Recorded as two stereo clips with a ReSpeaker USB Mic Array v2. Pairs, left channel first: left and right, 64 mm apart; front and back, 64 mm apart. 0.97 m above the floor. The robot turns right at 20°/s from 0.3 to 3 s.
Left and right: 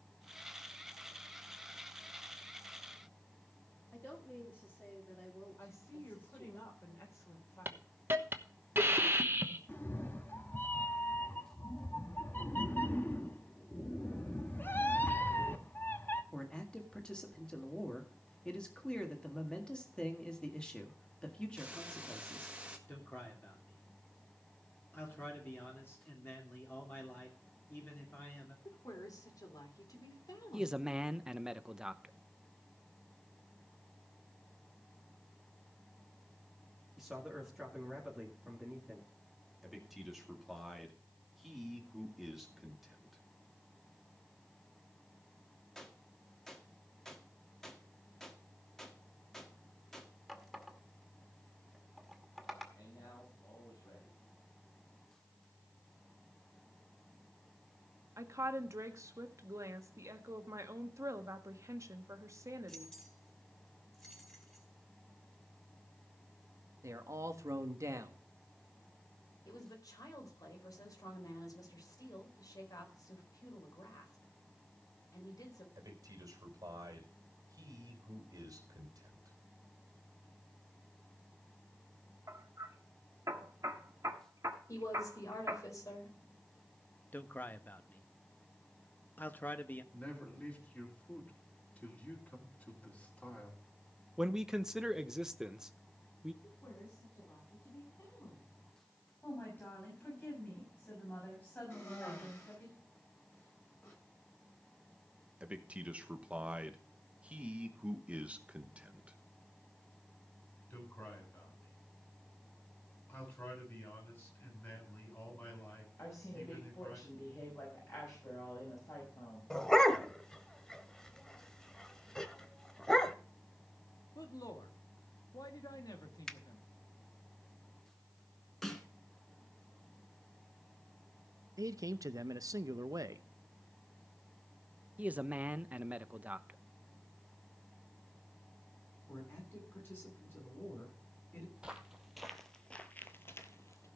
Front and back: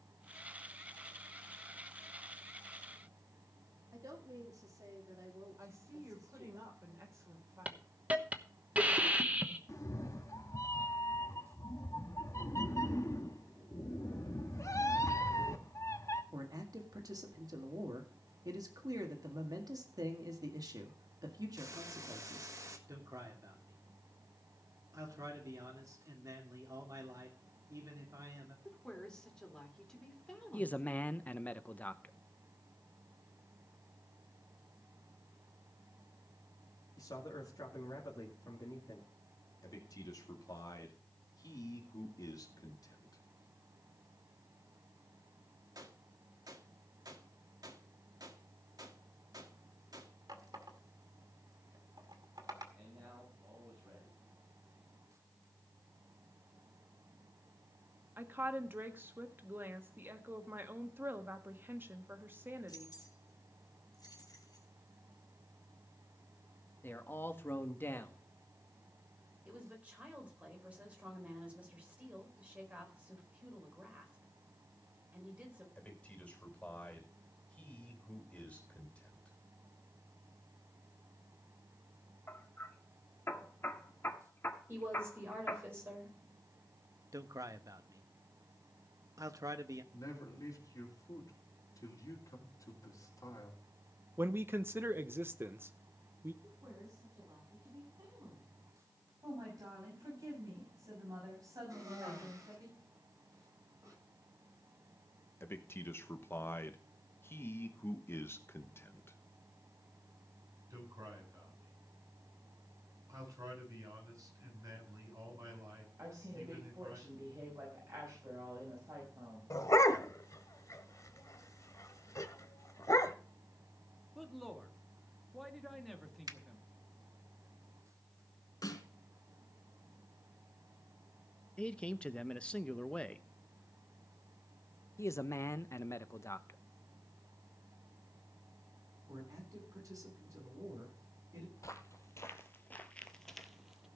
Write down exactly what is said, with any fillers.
I don't mean to say that I won't. I see you're putting up an excellent fight. For an active participant in the war, it is clear that the momentous thing is the issue, the future consequences. Don't cry about me. I'll try to be honest and manly all my life, even if I am a... But where is such a lackey to be found? He is a man and a medical doctor. He saw the earth dropping rapidly from beneath him. Epictetus replied, "He who is content." And now all is ready. I caught in Drake's swift glance the echo of my own thrill of apprehension for her sanity. They are all thrown down. It was but child's play for so strong a man as Mister Steele to shake off so futile a grasp. And he did so. Epictetus replied, "He who is content." He was the artificer. Don't cry about me. I'll try to be... Never lift your foot till you come to the stile. When we consider existence, we... Where is such a lackey to be found? Oh, my darling, forgive me, said the mother, suddenly remembering that it... Epictetus replied, "He who is content." Don't cry about me. I'll try to be honest and manly all my life. I've seen a big fortune I... behave like an ash barrel in a cyclone. Good Lord, why did I never think of him? Aid came to them in a singular way. He is a man and a medical doctor. For an active participant in the war, it...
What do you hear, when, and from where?
3.9 s a woman speaking: 155° left, 2.5 m
5.6 s a woman speaking: 135° left, 4.5 m
7.7 s a hiss: 120° right, 1.1 m
9.7 s a cat meowing: 35° left, 0.8 m
16.3 s a man speaking: 165° left, 1.7 m
21.6 s a hiss: 160° right, 1.6 m
22.9 s a man speaking: 145° left, 2.5 m
28.6 s a woman speaking: 75° left, 3.5 m
30.5 s a man speaking: 20° right, 0.6 m
37.0 s a man speaking: straight ahead, 2 m
39.6 s a man speaking: straight ahead, 2 m
45.8 s a gunshot: 175° left, 1.6 m
50.3 s a running tap: straight behind, 2 m
52.7 s a man speaking: 135° left, 5 m
58.2 s a woman speaking: 125° right, 1.3 m
62.7 s keys jangling: 10° left, 4 m
66.8 s a man speaking: 55° right, 1.4 m
69.5 s a woman speaking: 110° left, 4.5 m
75.8 s a man speaking: 70° right, 3.5 m
82.3 s hammering: 55° right, 2.0 m
84.7 s a woman speaking: 125° left, 4.5 m
87.1 s a man speaking: 150° left, 0.9 m
89.9 s a man speaking: 20° left, 3 m
94.2 s a man speaking: 165° right, 0.7 m
96.4 s a woman speaking: 145° left, 6.5 m
99.2 s a woman speaking: 155° left, 6 m
101.7 s a cough: 145° left, 5.5 m
105.4 s a man speaking: 25° right, 1.1 m
110.7 s a man speaking: 145° left, 7 m
116.0 s a woman speaking: 135° left, 5.5 m
119.5 s a dog barking: 10° left, 1.1 m
124.2 s a man speaking: 90° left, 1.8 m
126.3 s a finger snap: 175° left, 0.7 m
128.6 s a snare drum: 5° left, 2 m
131.6 s a man speaking: 75° right, 0.6 m
135.0 s a man speaking: 25° right, 0.5 m
139.1 s a man speaking: 145° left, 7 m
141.6 s footsteps: 20° right, 1.6 m; by 143.9 s 100° left, 1.4 m